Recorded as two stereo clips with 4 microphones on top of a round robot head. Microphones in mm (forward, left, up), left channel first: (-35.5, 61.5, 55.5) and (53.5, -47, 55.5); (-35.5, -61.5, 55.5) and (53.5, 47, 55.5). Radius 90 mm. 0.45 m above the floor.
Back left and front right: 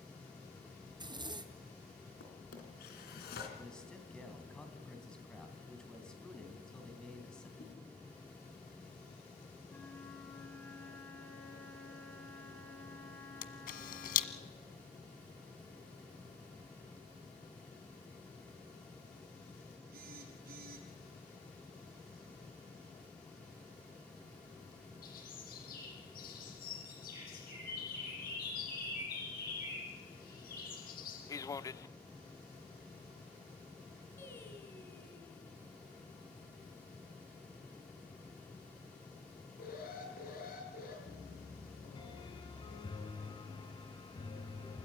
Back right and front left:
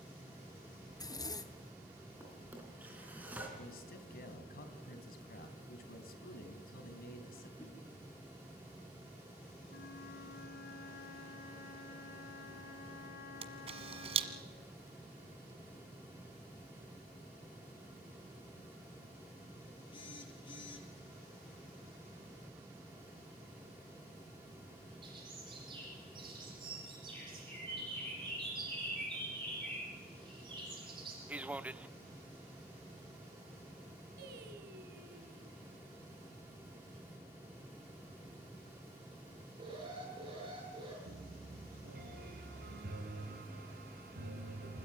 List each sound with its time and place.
0.9 s a zipper: 85° right, 1.4 m
2.2 s a drawer: 130° left, 3.5 m
3.6 s a man speaking: 145° right, 3 m
7.6 s a whoosh: 160° left, 7.5 m
9.7 s a flute: 150° right, 1.5 m
13.4 s a camera shutter: 105° left, 1.2 m
19.9 s a phone buzzing: 75° right, 4 m
25.0 s a bird: 110° left, 10 m
31.3 s a man speaking: 115° left, 0.7 m
34.2 s singing: 55° left, 4 m
39.6 s an alarm: 110° left, 8 m
41.1 s a piano: 70° left, 3 m